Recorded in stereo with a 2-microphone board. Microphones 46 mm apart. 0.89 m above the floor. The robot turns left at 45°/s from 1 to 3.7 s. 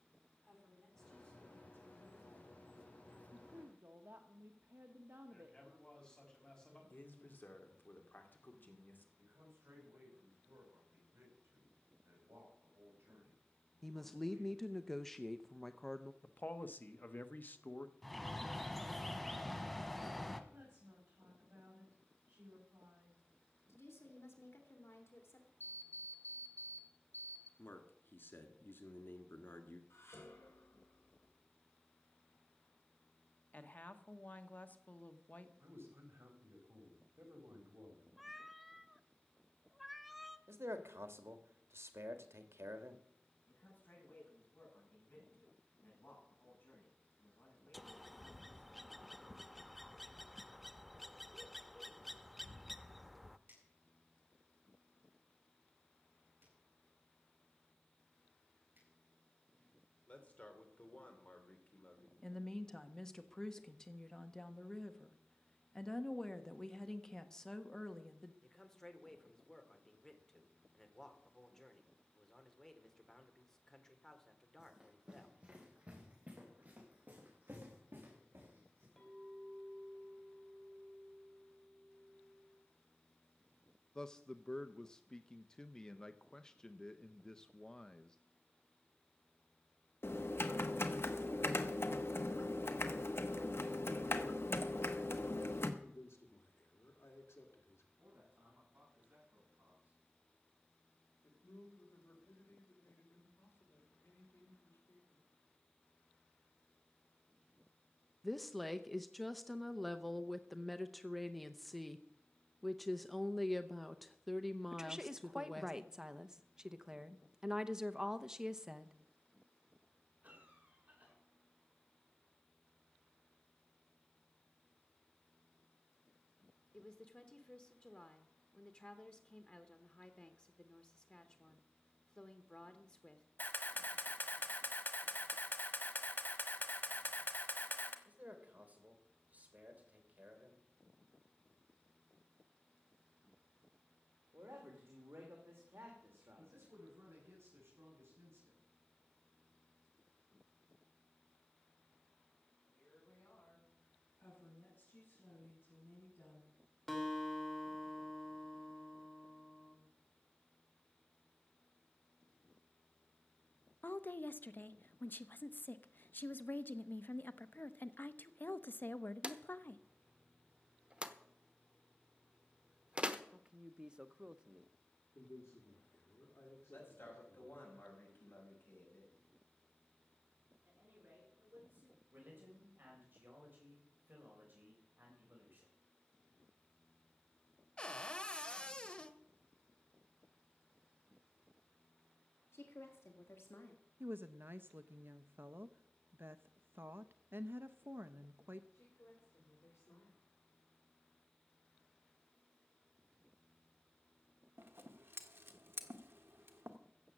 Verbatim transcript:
All that when we pared them down a bit. There never was such a mess of them. Is reserved with a practical genius. You come straight away from his work on the big two and walk the whole journey. He must leave me to negotiate for my cardinal. The policy of every store. Let's not talk about it, she replied. To do so, you must make up your mind to accept. Mark, he said, using the name Bernard, you. At half a wine glass full of white. I was unhappy at home. Never mind why. Is there a constable to spare to take care of him? He comes straight away from his work on being bidden to, and then walk the whole journey. Let's start with the one, Marbriki Lovey. In the meantime, Mister Pruce continued on down the river, and unaware that we had encamped so early in the... He comes straight away from his work on being ridden to, and had walked the whole journey. He was on his way to Mister Bounderby's country house after dark when he fell. Thus the bird was speaking to me, and I questioned it in this wise. This lake is just on a level with the Mediterranean Sea, which is only about thirty miles Patricia is to quite the west. Right, Silas, she declared, and I deserve all that she has said. It was the twenty-first of July when the travelers came out on the high banks of the North Saskatchewan, flowing broad and swift. Is there a constable to spare to take care of him? Wherever did you rake up this cactus from? This would have run against their strongest instinct. Here we are. Hovering next to you slowly till nearly done. All day yesterday, when she wasn't sick, she was raging at me from the upper berth, and I too ill to say a word in reply. How can you be so cruel to me? Let's start with the one, Marbriki Lovey. At any rate, it would suit religion and geology, philology, and evolution. She caressed him with her smile. He was a nice-looking young fellow, Beth thought, and had a foreign and quite... She caressed him with her smile.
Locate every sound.
0.4 s a woman speaking: 170° left, 7.5 m; by 3.2 s 70° left, 7.5 m
3.3 s a woman speaking: 50° right (ahead or behind), 1.1 m; by 5.6 s 55° right (ahead or behind), 1.1 m
5.3 s a man speaking: 20° left (ahead or behind), 6 m
6.9 s a man speaking: 45° left (ahead or behind), 2 m
9.2 s a man speaking: 70° right (ahead or behind), 6.5 m
13.8 s a woman speaking: 5° left (ahead or behind), 0.5 m
16.2 s a man speaking: 45° left (ahead or behind), 0.9 m
18.0 s a bird: centre (ahead or behind), 1.3 m
20.5 s a woman speaking: 65° right (ahead or behind), 6.5 m
23.7 s a woman speaking: 75° left (ahead or behind), 3 m
25.6 s an alarm clock: 55° left (ahead or behind), 1.8 m
27.6 s a man speaking: 55° left (ahead or behind), 1.9 m
29.9 s dishes clattering: 85° left, 4 m
33.5 s a woman speaking: 40° left (ahead or behind), 1.1 m
35.6 s a man speaking: 70° right (ahead or behind), 4 m
38.2 s a cat meowing: centre (ahead or behind), 0.7 m
40.5 s a man speaking: 75° right (ahead or behind), 1.4 m
43.5 s a man speaking: 50° left (ahead or behind), 8 m
47.7 s a bird: centre (ahead or behind), 0.5 m
53.5 s a finger snap: 45° right (ahead or behind), 9.5 m
60.1 s a man speaking: 35° left (ahead or behind), 3 m
62.2 s a woman speaking: 15° left (ahead or behind), 1.3 m
68.4 s a man speaking: 10° left (ahead or behind), 2.5 m
74.6 s running footsteps: 15° right (ahead or behind), 5 m; by 78.9 s 60° right (ahead or behind), 6.5 m
79.0 s a clink: 5° left (ahead or behind), 3.5 m
84.0 s a man speaking: 15° left (ahead or behind), 0.6 m
90.0 s typing on a keyboard: 65° left (ahead or behind), 1.1 m
95.8 s a man speaking: 75° left (ahead or behind), 2.5 m
98.0 s a man speaking: 45° right (ahead or behind), 8 m
101.2 s a man speaking: 70° left (ahead or behind), 4 m
108.2 s a woman speaking: centre (ahead or behind), 0.6 m
114.7 s a woman speaking: 15° right (ahead or behind), 1.0 m
120.2 s a cough: 40° right (ahead or behind), 8 m
126.7 s a woman speaking: 30° left (ahead or behind), 1.0 m
133.4 s a camera shutter: 50° left (ahead or behind), 1.3 m
138.1 s a man speaking: 35° right (ahead or behind), 3 m
144.3 s a man speaking: 60° right (ahead or behind), 2.5 m
146.4 s a man speaking: 65° right (ahead or behind), 8 m
152.7 s a woman speaking: 55° left (ahead or behind), 6 m
154.2 s a woman speaking: 50° left (ahead or behind), 6.5 m
156.9 s a guitar: 5° left (ahead or behind), 2.5 m
163.8 s a woman speaking: 45° left (ahead or behind), 0.6 m
169.2 s a drawer: 25° right (ahead or behind), 1.0 m
173.3 s a man speaking: 20° right (ahead or behind), 0.6 m
175.2 s a man speaking: 75° left (ahead or behind), 2.5 m
176.7 s a man speaking: 60° left (ahead or behind), 6.5 m
180.7 s a woman speaking: 55° right (ahead or behind), 9.5 m
182.1 s a man speaking: 50° right (ahead or behind), 4.5 m
187.8 s a cupboard door: 20° left (ahead or behind), 1.0 m
192.5 s a woman speaking: 70° left (ahead or behind), 1.7 m
194.0 s a woman speaking: 50° right (ahead or behind), 0.6 m
198.7 s a woman speaking: 80° left, 3 m
204.6 s scissors: 60° right (ahead or behind), 1.2 m